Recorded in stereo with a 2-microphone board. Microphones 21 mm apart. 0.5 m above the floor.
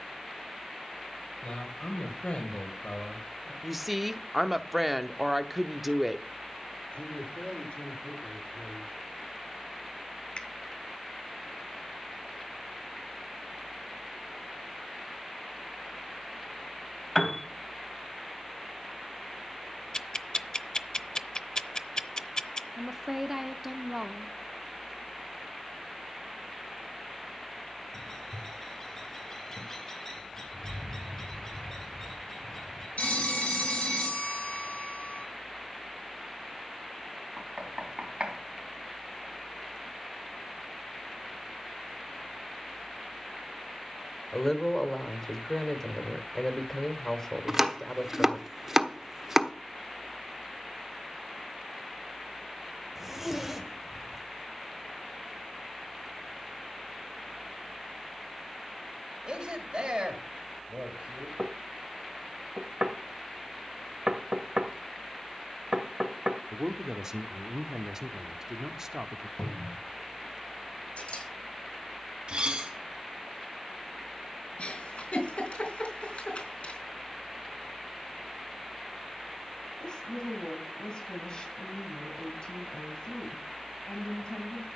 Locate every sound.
1.4 s a man speaking: 65° left (ahead or behind), 2.5 m
3.6 s a woman speaking: 5° right (ahead or behind), 0.8 m
6.9 s a man speaking: 80° left, 8.5 m
10.4 s a finger snap: 55° left (ahead or behind), 2.5 m
17.1 s a piano: 10° left (ahead or behind), 3 m
19.9 s ticking: 35° left (ahead or behind), 0.7 m
22.8 s a woman speaking: 15° right (ahead or behind), 0.6 m
27.9 s a bird: 25° left (ahead or behind), 3.5 m
33.0 s a phone ringing: 85° left, 5.5 m
37.4 s knocking: 65° right (ahead or behind), 2.5 m
44.3 s a man speaking: 20° left (ahead or behind), 1.9 m
47.5 s chopping: 20° right (ahead or behind), 1.1 m
53.0 s a zipper: 15° right (ahead or behind), 2 m
59.3 s a man speaking: 55° right (ahead or behind), 3 m
61.4 s knocking: 55° right (ahead or behind), 1.4 m
66.5 s a man speaking: 25° right (ahead or behind), 1.0 m
69.4 s a cupboard door: 55° left (ahead or behind), 2.5 m
71.0 s a camera shutter: 75° left (ahead or behind), 8.5 m
72.3 s dishes clattering: 55° right (ahead or behind), 3.5 m
74.6 s a giggle: 80° left, 4 m
79.8 s a woman speaking: 45° left (ahead or behind), 3 m